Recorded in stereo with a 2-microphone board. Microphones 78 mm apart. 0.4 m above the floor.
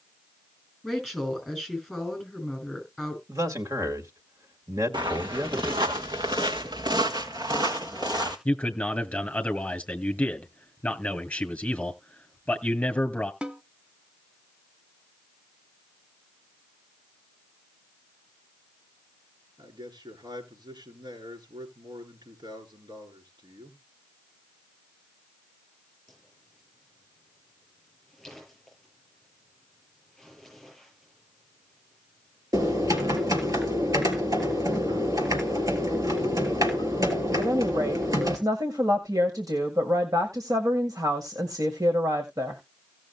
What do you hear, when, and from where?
0.8 s a woman speaking: 5° right (ahead or behind), 6 m
3.3 s a man speaking: 50° right (ahead or behind), 2 m
4.9 s footsteps: 75° right (ahead or behind), 1.4 m; by 8.3 s 70° right (ahead or behind), 4.5 m
8.4 s a man speaking: 15° left (ahead or behind), 2.0 m
13.4 s a snare drum: 15° right (ahead or behind), 0.7 m
19.6 s a man speaking: 80° right, 4.5 m
26.1 s a whoosh: centre (ahead or behind), 8.5 m
32.5 s typing on a keyboard: 50° right (ahead or behind), 3.5 m
37.4 s a woman speaking: 55° right (ahead or behind), 1.8 m